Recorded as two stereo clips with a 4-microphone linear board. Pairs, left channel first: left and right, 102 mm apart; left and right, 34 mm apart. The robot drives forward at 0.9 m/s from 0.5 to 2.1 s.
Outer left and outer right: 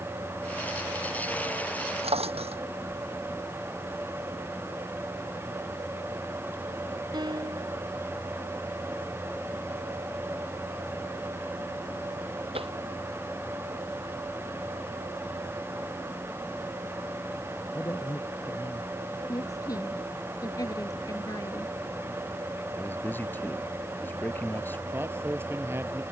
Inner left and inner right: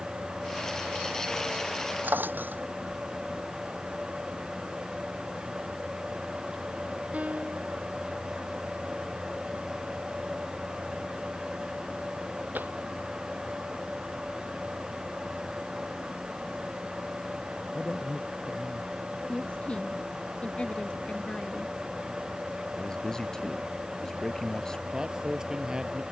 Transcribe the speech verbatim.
I don't like crying. Yes, no. Some evidence behind it. I was busy too. I was breaking up spot surfing had me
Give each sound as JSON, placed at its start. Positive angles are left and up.
{"t": 2.0, "sound": "a drawer", "side_deg": -75}
{"t": 7.1, "sound": "a piano", "side_deg": -45}
{"t": 12.6, "sound": "tapping", "side_deg": -65}
{"t": 17.7, "sound": "a man speaking", "side_deg": 25}
{"t": 19.3, "sound": "a woman speaking", "side_deg": 35}
{"t": 22.8, "sound": "a man speaking", "side_deg": 20}
{"t": 24.9, "sound": "a man speaking", "side_deg": -25}